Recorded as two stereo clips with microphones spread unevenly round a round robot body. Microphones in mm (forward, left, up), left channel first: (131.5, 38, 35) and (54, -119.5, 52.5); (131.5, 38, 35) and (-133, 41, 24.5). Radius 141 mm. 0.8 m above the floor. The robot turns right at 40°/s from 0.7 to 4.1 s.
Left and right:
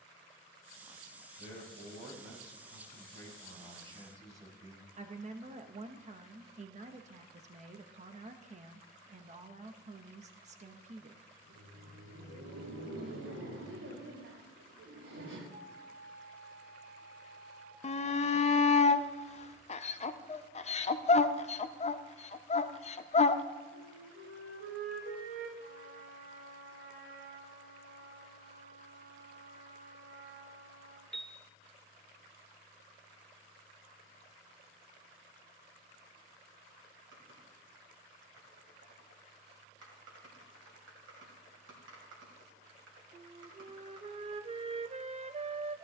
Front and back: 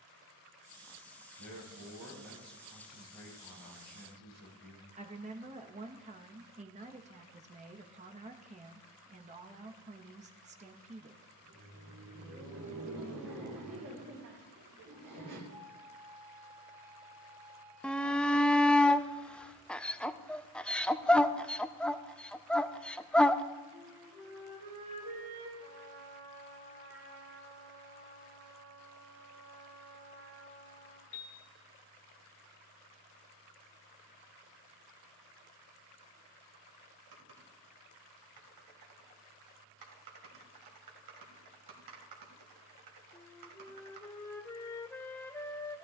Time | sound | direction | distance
1.4 | a man speaking | 155° right | 6 m
5.0 | a woman speaking | 140° right | 0.9 m
11.4 | laughter | 130° right | 4.5 m
15.5 | a flute | 130° right | 3.5 m
17.8 | a shout | 85° left | 0.5 m
23.7 | a flute | 125° right | 4.5 m
25.6 | a trumpet | 150° right | 3 m
31.1 | a piano | 25° right | 1.4 m
37.1 | typing on a keyboard | 160° right | 1.7 m
43.1 | a flute | 80° right | 0.6 m